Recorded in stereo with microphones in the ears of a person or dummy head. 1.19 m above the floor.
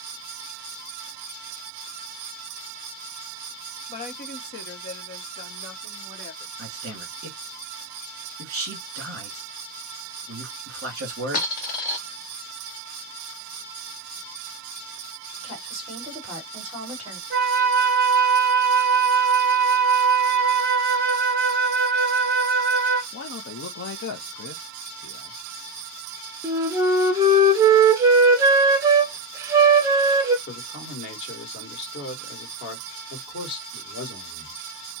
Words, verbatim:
But I can consider that it has done nothing whatever. I stammer. If, if she dies, will you flash us word? Ketch was fain to depart, and Tom returned. Why don't they look like us, Chris? He asked. For the common nature is understood as a part. Of course, it was only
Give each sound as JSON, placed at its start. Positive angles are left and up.
{"t": 3.9, "sound": "a woman speaking", "side_deg": 25, "distance_m": 0.9}
{"t": 6.6, "sound": "a man speaking", "side_deg": -55, "distance_m": 2.0}
{"t": 11.3, "sound": "a dropped coin", "side_deg": 45, "distance_m": 0.8}
{"t": 15.4, "sound": "a woman speaking", "side_deg": -30, "distance_m": 2.5}
{"t": 17.3, "sound": "a flute", "side_deg": -45, "distance_m": 1.2}
{"t": 23.1, "sound": "a man speaking", "side_deg": 60, "distance_m": 0.7}
{"t": 26.4, "sound": "a flute", "side_deg": -20, "distance_m": 0.5}
{"t": 30.5, "sound": "a man speaking", "side_deg": 70, "distance_m": 1.7}
{"t": 33.1, "sound": "a man speaking", "side_deg": 70, "distance_m": 1.8}